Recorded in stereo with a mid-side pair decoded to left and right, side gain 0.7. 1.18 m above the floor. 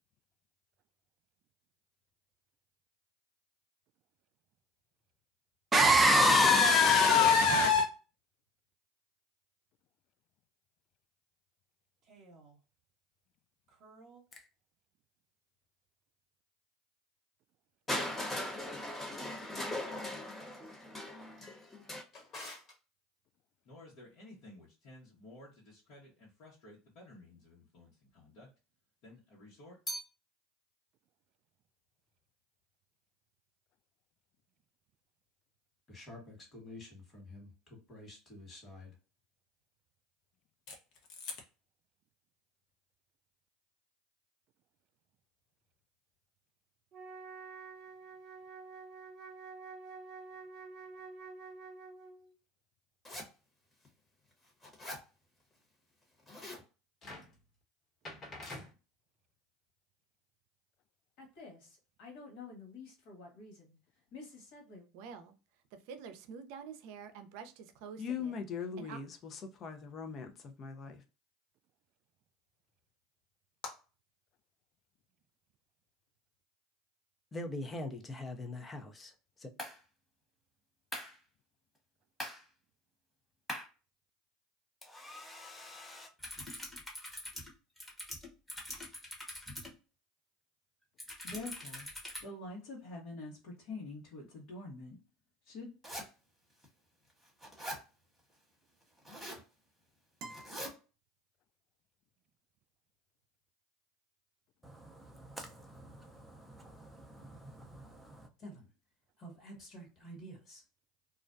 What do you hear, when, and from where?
5.7 s a scream: 25° right, 0.7 m; by 7.8 s 65° left, 1.1 m
12.0 s a woman speaking: 55° right, 0.8 m
14.3 s a finger snap: 30° left, 0.5 m
17.9 s crushing: 20° left, 1.1 m
22.1 s a drawer: 40° left, 1.4 m
23.6 s a man speaking: 65° left, 1.0 m
29.9 s a bell: 25° left, 1.2 m
35.9 s a man speaking: 30° left, 1.5 m
40.7 s a camera shutter: 60° left, 0.8 m
46.9 s a flute: 55° right, 0.9 m
53.0 s a zipper: 15° left, 1.1 m
57.0 s a cupboard door: 40° left, 1.2 m
61.2 s a woman speaking: 65° left, 1.3 m
64.9 s a woman speaking: 70° right, 0.5 m
68.0 s a woman speaking: 40° left, 0.6 m
73.6 s a clap: 50° left, 0.9 m
77.3 s a man speaking: 20° left, 0.5 m
79.6 s a clap: 10° left, 1.1 m
84.8 s a hair dryer: 15° left, 0.6 m
86.2 s typing on a keyboard: 10° left, 1.0 m
91.2 s a woman speaking: 60° left, 1.0 m
95.8 s a zipper: straight ahead, 1.1 m
100.2 s a guitar: 60° right, 0.8 m
104.6 s a splash: 5° right, 0.5 m
108.4 s a man speaking: 45° left, 1.5 m